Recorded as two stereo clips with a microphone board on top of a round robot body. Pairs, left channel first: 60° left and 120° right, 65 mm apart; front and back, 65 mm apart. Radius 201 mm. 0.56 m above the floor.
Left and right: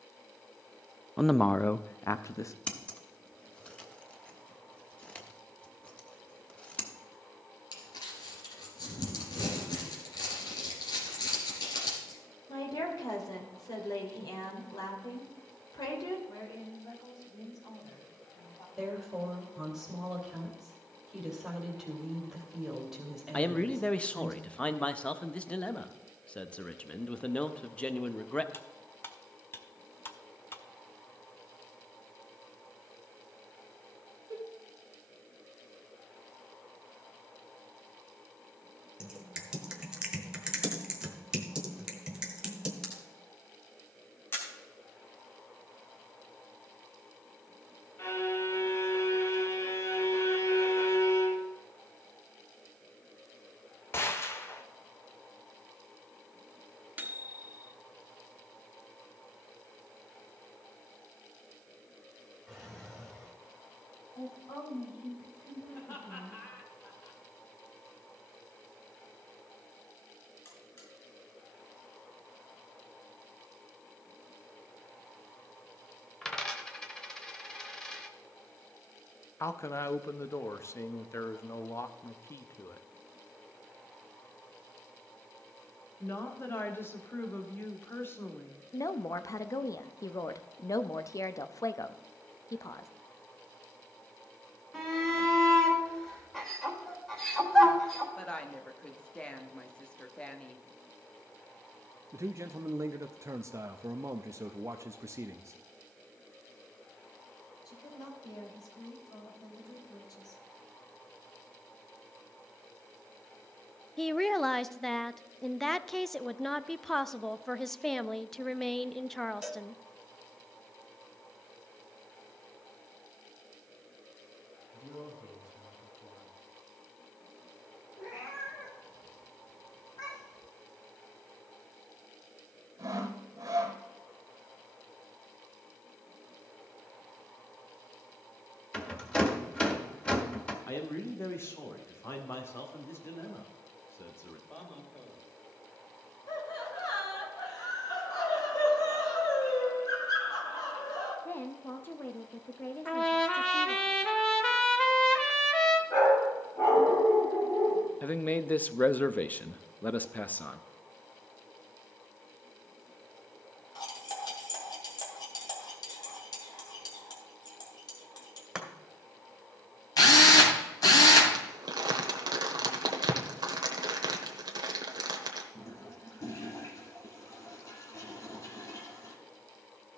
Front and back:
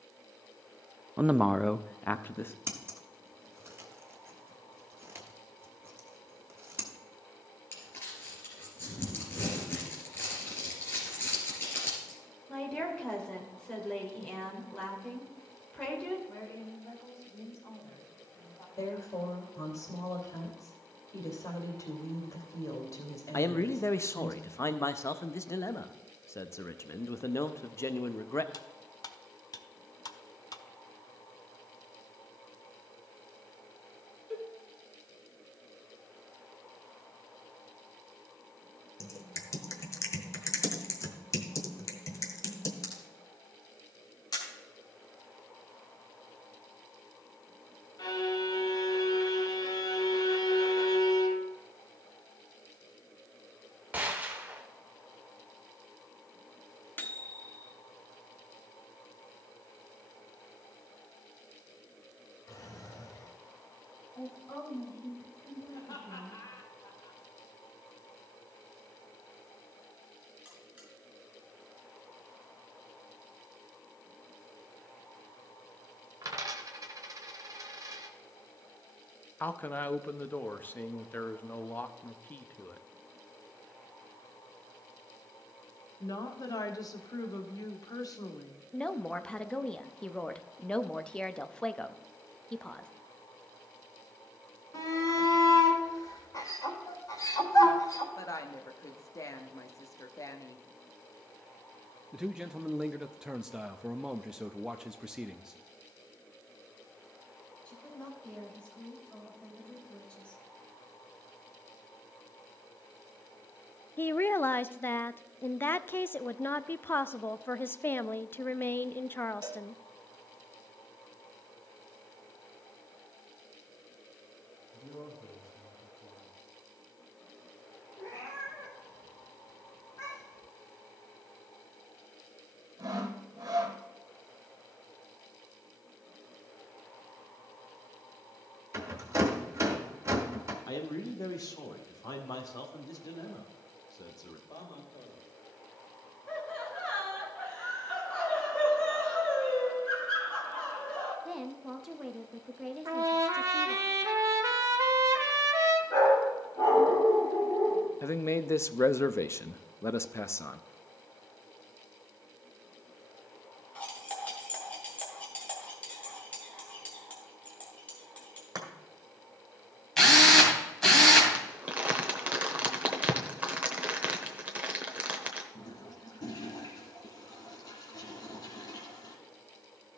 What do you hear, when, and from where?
1.2 s a man speaking: 160° left, 0.6 m; by 2.5 s 40° left, 0.9 m
2.7 s scissors: 130° left, 1.5 m
7.7 s crumpling: 55° left, 3 m
12.5 s a woman speaking: 75° left, 3 m
16.3 s a woman speaking: 40° left, 3.5 m
18.8 s a woman speaking: 35° right, 3 m
23.3 s a man speaking: 5° right, 0.9 m
28.5 s cutlery clinking: 10° left, 0.8 m
34.3 s a cowbell: 95° right, 0.6 m
39.0 s typing on a keyboard: 40° right, 1.1 m
42.8 s a pop: 25° right, 3 m
44.3 s a camera shutter: 5° left, 3 m
48.0 s a violin: 10° left, 0.9 m
53.9 s a gunshot: 115° left, 0.9 m
57.0 s a microwave: 60° right, 1.0 m
62.5 s a drawer: 30° right, 2.5 m
64.2 s a woman speaking: 55° left, 4 m
65.7 s laughter: 10° left, 3.5 m
70.5 s a buzzer: 105° left, 5 m
76.2 s a dropped coin: 140° left, 0.7 m
79.4 s a man speaking: 45° left, 1.0 m
86.0 s a woman speaking: 10° left, 1.5 m
88.7 s a woman speaking: 70° left, 0.9 m
94.7 s a shout: 20° right, 4 m
98.2 s a woman speaking: 10° right, 1.5 m
102.1 s a man speaking: 105° right, 0.8 m
107.7 s a woman speaking: 70° left, 3.5 m
114.0 s a woman speaking: 20° right, 0.6 m
119.4 s a cowbell: 160° left, 0.7 m
124.7 s a man speaking: 30° left, 4.5 m
128.0 s a cat meowing: 45° left, 4 m
132.8 s sawing: 155° right, 1.5 m
138.7 s a rattle: 135° left, 1.5 m
140.7 s a man speaking: 15° left, 1.8 m
144.5 s a man speaking: 15° right, 2.5 m
146.3 s laughter: 75° left, 4.5 m
151.2 s a woman speaking: 100° left, 0.9 m
152.8 s a trumpet: 140° left, 1.1 m
155.9 s a dog barking: 25° left, 4 m
158.0 s a man speaking: 10° left, 0.7 m
163.8 s cutlery clinking: 70° left, 2 m
168.6 s chopping: 160° left, 1.6 m
170.0 s a drill: 80° left, 2.5 m
171.3 s crumpling: 115° right, 1.0 m
175.6 s a toilet flushing: 15° left, 1.8 m